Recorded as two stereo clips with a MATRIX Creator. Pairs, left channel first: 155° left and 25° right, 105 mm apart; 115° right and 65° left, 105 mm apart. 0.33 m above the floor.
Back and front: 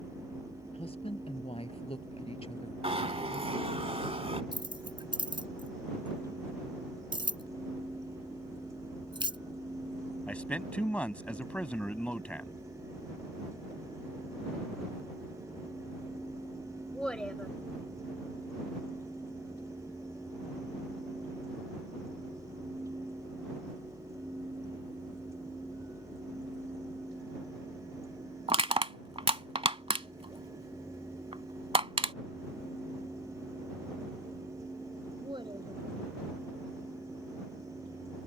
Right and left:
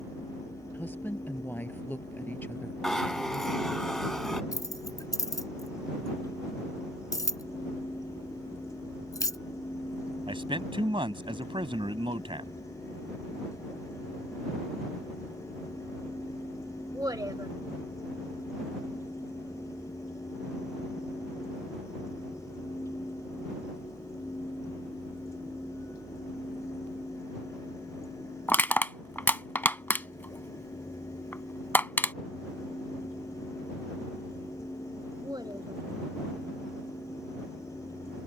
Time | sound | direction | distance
0.7 | a woman speaking | 175° left | ?
2.8 | a zipper | 25° right | ?
4.5 | keys jangling | 60° right | ?
10.3 | a man speaking | 80° left | ?
16.9 | a woman speaking | 80° left | ?
28.5 | crushing | 40° right | ?
35.2 | a woman speaking | 15° left | ?